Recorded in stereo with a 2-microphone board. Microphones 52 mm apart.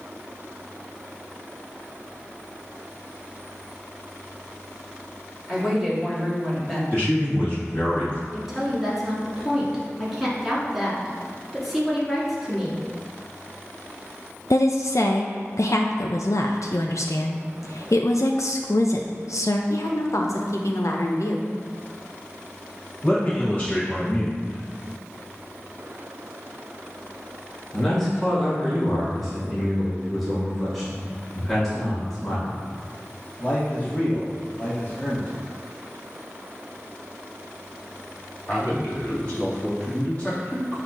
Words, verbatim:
I waited, wondering what it meant. The shooting was very... I tell you, that's not the point. I can't doubt that. But see what he writes to me. That is to say, the half that was left, you understand. It was exquisite, sir. He had no thoughts of keeping the latter in view. Let me illustrate what I mean. A nice plug up where you are, said Amy to his own reflection. He passed on, smiling. Life is real. Life is earned. And it is not what you exactly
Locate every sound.
5.5 s a woman speaking: 5° left (ahead or behind), 2.5 m
6.9 s a man speaking: 25° left (ahead or behind), 2.5 m
8.3 s a woman speaking: centre (ahead or behind), 3 m
14.5 s a woman speaking: 85° left, 0.5 m
19.7 s a woman speaking: 80° left, 1.1 m
23.0 s a man speaking: 25° left (ahead or behind), 1.3 m
27.7 s a man speaking: 5° left (ahead or behind), 2.5 m
33.4 s a man speaking: 30° left (ahead or behind), 2 m
38.5 s a man speaking: 25° left (ahead or behind), 3 m